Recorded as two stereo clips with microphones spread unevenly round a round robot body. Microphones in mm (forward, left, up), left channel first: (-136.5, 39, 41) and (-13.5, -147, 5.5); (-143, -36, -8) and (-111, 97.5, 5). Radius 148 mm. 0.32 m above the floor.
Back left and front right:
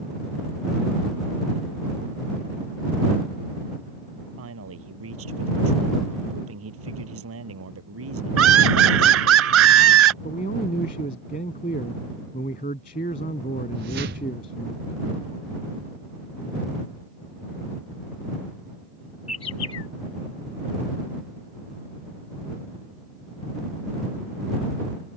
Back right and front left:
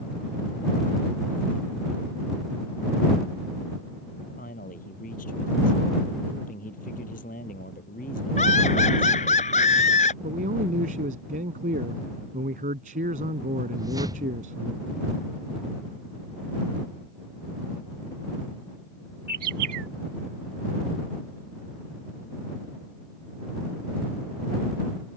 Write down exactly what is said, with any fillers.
Finally, he reached for the control, hoping he'd figured his landing orbit reasonably. But we only knew she was getting clear when we heard cheers on board and more cheers from the crew.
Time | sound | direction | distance
4.4 | a man speaking | 60° right | ?
8.4 | laughter | 45° right | ?
10.2 | a man speaking | 60° left | ?
13.8 | a whoosh | straight ahead | ?
19.3 | a bird | 50° left | ?